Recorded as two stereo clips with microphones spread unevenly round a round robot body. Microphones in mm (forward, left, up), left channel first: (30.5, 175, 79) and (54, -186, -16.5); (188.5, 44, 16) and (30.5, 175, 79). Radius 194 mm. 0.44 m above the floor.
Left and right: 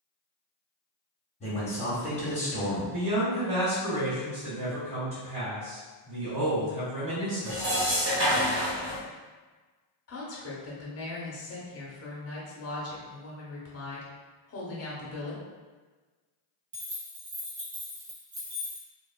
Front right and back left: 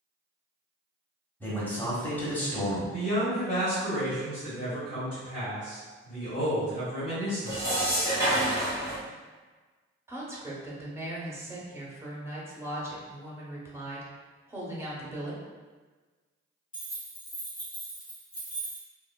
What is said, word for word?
Beyond have aspirations that never come to pass. The old have reminiscences. Conscript that the mayor has sent here for a night's lodging, the woman replied, holding out the billet.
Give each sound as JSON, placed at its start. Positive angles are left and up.
{"t": 1.4, "sound": "a man speaking", "azimuth_deg": 10, "distance_m": 1.0}
{"t": 2.9, "sound": "a man speaking", "azimuth_deg": -65, "distance_m": 1.3}
{"t": 7.5, "sound": "dishes clattering", "azimuth_deg": -105, "distance_m": 1.0}
{"t": 10.1, "sound": "a woman speaking", "azimuth_deg": 45, "distance_m": 0.9}
{"t": 16.7, "sound": "keys jangling", "azimuth_deg": -85, "distance_m": 1.0}